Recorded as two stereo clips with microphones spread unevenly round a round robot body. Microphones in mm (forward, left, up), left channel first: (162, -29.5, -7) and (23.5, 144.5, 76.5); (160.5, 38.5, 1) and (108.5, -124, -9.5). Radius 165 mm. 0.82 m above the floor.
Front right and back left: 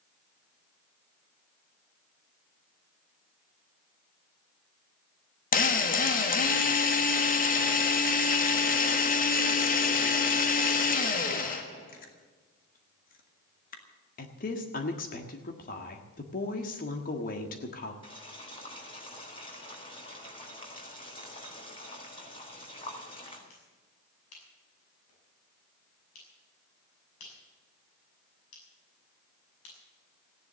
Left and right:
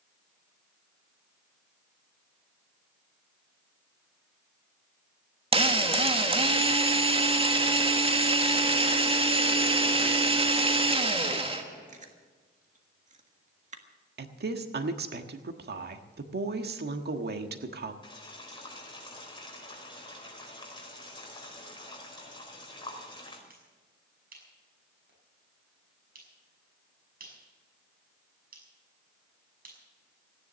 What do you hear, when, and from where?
5.5 s a drill: 60° right, 1.6 m
11.9 s chewing: 75° right, 1.7 m
14.2 s a woman speaking: 95° right, 1.3 m
18.0 s boiling: 10° left, 4.5 m
23.5 s a finger snap: 75° right, 6 m